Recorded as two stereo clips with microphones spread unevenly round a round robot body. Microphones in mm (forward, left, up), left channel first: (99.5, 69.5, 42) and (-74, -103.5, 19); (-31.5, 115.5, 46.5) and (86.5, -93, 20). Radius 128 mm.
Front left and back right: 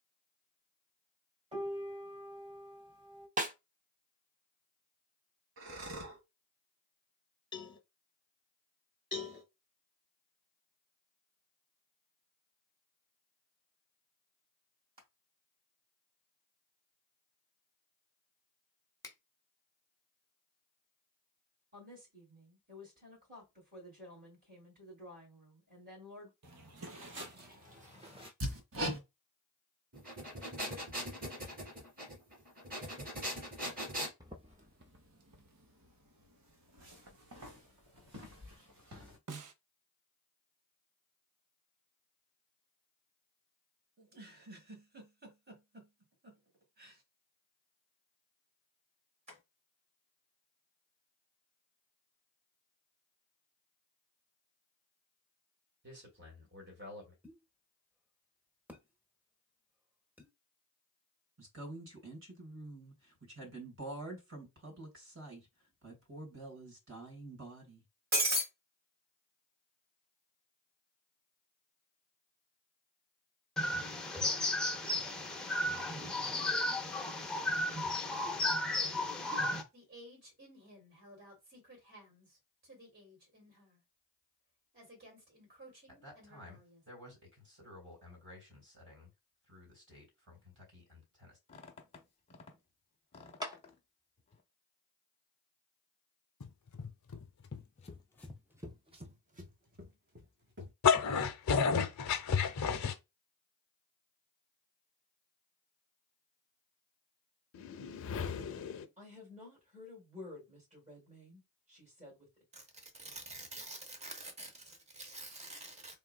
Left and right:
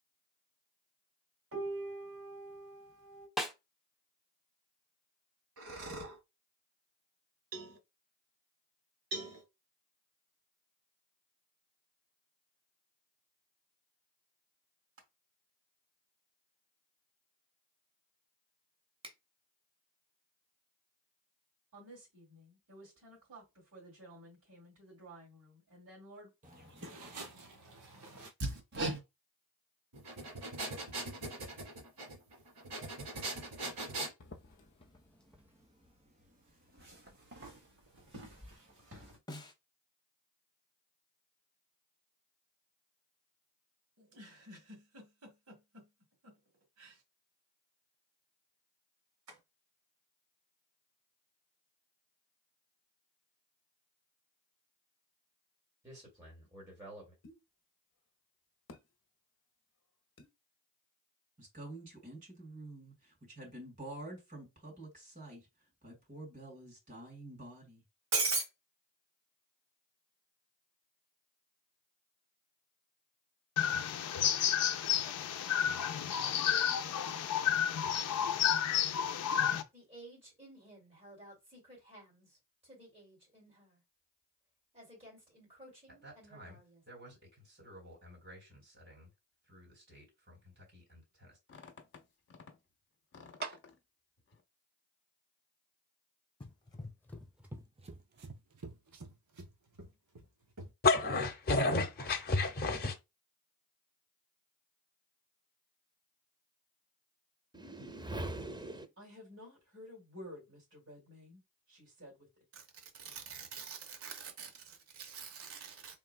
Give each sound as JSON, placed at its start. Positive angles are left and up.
{"t": 1.5, "sound": "a piano", "azimuth_deg": -80, "distance_m": 2.5}
{"t": 3.4, "sound": "a snare drum", "azimuth_deg": -140, "distance_m": 0.6}
{"t": 5.6, "sound": "breathing", "azimuth_deg": -95, "distance_m": 1.0}
{"t": 7.5, "sound": "a cowbell", "azimuth_deg": -25, "distance_m": 0.7}
{"t": 9.1, "sound": "a cowbell", "azimuth_deg": -65, "distance_m": 2.5}
{"t": 15.0, "sound": "crushing", "azimuth_deg": -85, "distance_m": 2.0}
{"t": 19.0, "sound": "a finger snap", "azimuth_deg": -30, "distance_m": 1.1}
{"t": 21.7, "sound": "a woman speaking", "azimuth_deg": -85, "distance_m": 2.5}
{"t": 26.4, "sound": "footsteps", "azimuth_deg": -125, "distance_m": 0.9}
{"t": 28.4, "sound": "hammering", "azimuth_deg": -105, "distance_m": 1.3}
{"t": 29.9, "sound": "breathing", "azimuth_deg": -80, "distance_m": 2.5}
{"t": 34.2, "sound": "footsteps", "azimuth_deg": 145, "distance_m": 0.7}
{"t": 39.3, "sound": "a snare drum", "azimuth_deg": -165, "distance_m": 0.6}
{"t": 44.0, "sound": "a giggle", "azimuth_deg": -85, "distance_m": 1.3}
{"t": 49.3, "sound": "tapping", "azimuth_deg": -70, "distance_m": 1.9}
{"t": 55.8, "sound": "a man speaking", "azimuth_deg": -130, "distance_m": 1.7}
{"t": 57.2, "sound": "a pop", "azimuth_deg": 145, "distance_m": 0.9}
{"t": 61.4, "sound": "a woman speaking", "azimuth_deg": -110, "distance_m": 2.5}
{"t": 68.1, "sound": "breaking glass", "azimuth_deg": -90, "distance_m": 1.7}
{"t": 73.6, "sound": "a bird", "azimuth_deg": 135, "distance_m": 0.6}
{"t": 79.7, "sound": "a woman speaking", "azimuth_deg": -115, "distance_m": 2.0}
{"t": 85.9, "sound": "a man speaking", "azimuth_deg": -105, "distance_m": 3.0}
{"t": 91.5, "sound": "a squeak", "azimuth_deg": 105, "distance_m": 1.0}
{"t": 93.4, "sound": "a clap", "azimuth_deg": -70, "distance_m": 0.8}
{"t": 96.4, "sound": "running footsteps", "azimuth_deg": 55, "distance_m": 1.0}
{"t": 100.8, "sound": "a dog barking", "azimuth_deg": 70, "distance_m": 0.7}
{"t": 107.5, "sound": "a whoosh", "azimuth_deg": 10, "distance_m": 0.6}
{"t": 109.0, "sound": "a woman speaking", "azimuth_deg": -80, "distance_m": 2.5}
{"t": 112.5, "sound": "tearing paper", "azimuth_deg": -75, "distance_m": 0.8}